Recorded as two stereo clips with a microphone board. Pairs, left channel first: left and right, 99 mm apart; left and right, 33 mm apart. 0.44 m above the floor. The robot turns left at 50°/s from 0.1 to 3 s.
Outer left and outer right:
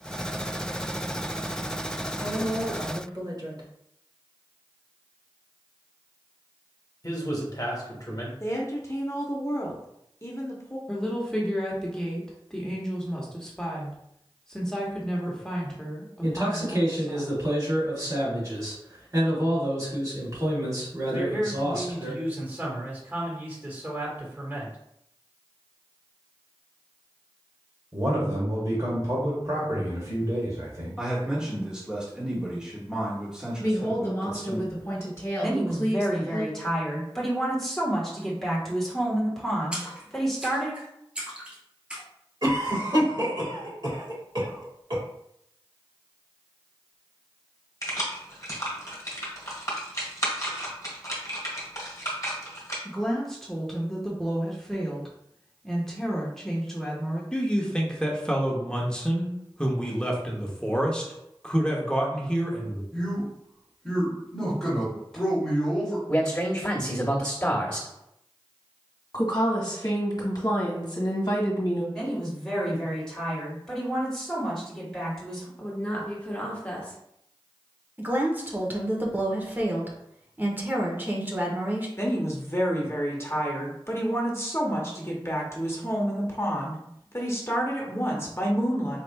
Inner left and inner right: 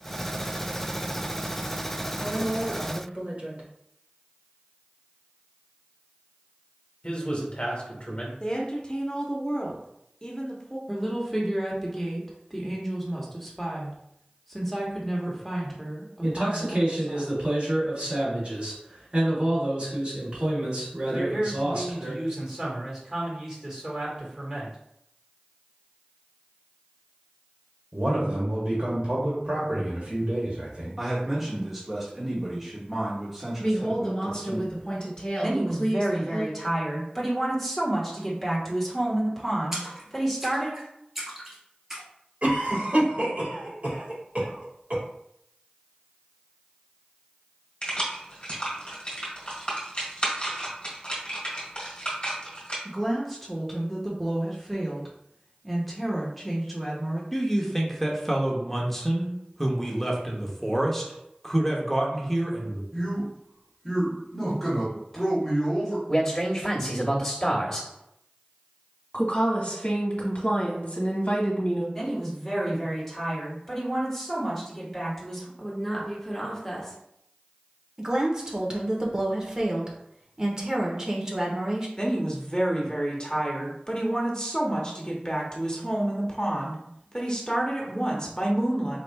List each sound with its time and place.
2.2 s a woman speaking: 55° right, 1.2 m; by 3.7 s 95° right, 1.2 m
7.0 s a man speaking: 40° left (ahead or behind), 1.1 m
8.4 s a woman speaking: 35° left (ahead or behind), 0.8 m
10.9 s a woman speaking: 10° left (ahead or behind), 1.0 m
16.2 s a man speaking: 40° right (ahead or behind), 1.8 m
21.1 s a man speaking: 25° right (ahead or behind), 1.3 m
27.9 s a man speaking: 45° right (ahead or behind), 1.6 m
31.0 s a man speaking: 10° right (ahead or behind), 0.9 m
33.6 s a woman speaking: 25° left (ahead or behind), 2 m
35.4 s a woman speaking: 5° left (ahead or behind), 1.1 m
39.7 s a splash: 10° right (ahead or behind), 1.6 m
42.4 s a cough: 50° right (ahead or behind), 2 m
47.8 s keys jangling: 35° left (ahead or behind), 1.6 m
52.9 s a woman speaking: 5° left (ahead or behind), 0.7 m
57.3 s a man speaking: 10° left (ahead or behind), 0.7 m
62.9 s a man speaking: 5° left (ahead or behind), 1.6 m
66.1 s a man speaking: 15° left (ahead or behind), 1.4 m
69.1 s a woman speaking: 45° left (ahead or behind), 1.2 m
72.0 s a woman speaking: 5° left (ahead or behind), 2.0 m
75.6 s a woman speaking: 15° left (ahead or behind), 1.0 m
78.0 s a woman speaking: 20° right (ahead or behind), 0.9 m
82.0 s a woman speaking: 30° left (ahead or behind), 1.0 m